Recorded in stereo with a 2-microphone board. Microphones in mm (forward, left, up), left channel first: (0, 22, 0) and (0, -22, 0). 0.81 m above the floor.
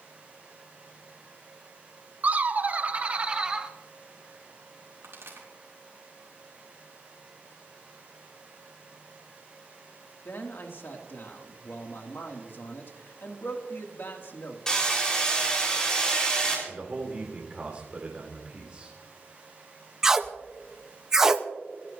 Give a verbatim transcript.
Then I sat down, while my mind was on it, and wrote the advance note. The whole evening cost but a dime apiece.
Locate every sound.
2.2 s laughter: 40° right (ahead or behind), 0.8 m; by 3.7 s 15° right (ahead or behind), 1.0 m
5.0 s a pop: 75° right (ahead or behind), 4 m
10.2 s a man speaking: 60° left (ahead or behind), 1.9 m
14.7 s hammering: 20° left (ahead or behind), 3.5 m
16.7 s a man speaking: 25° right (ahead or behind), 3.5 m
20.0 s tape being pulled: 10° right (ahead or behind), 0.6 m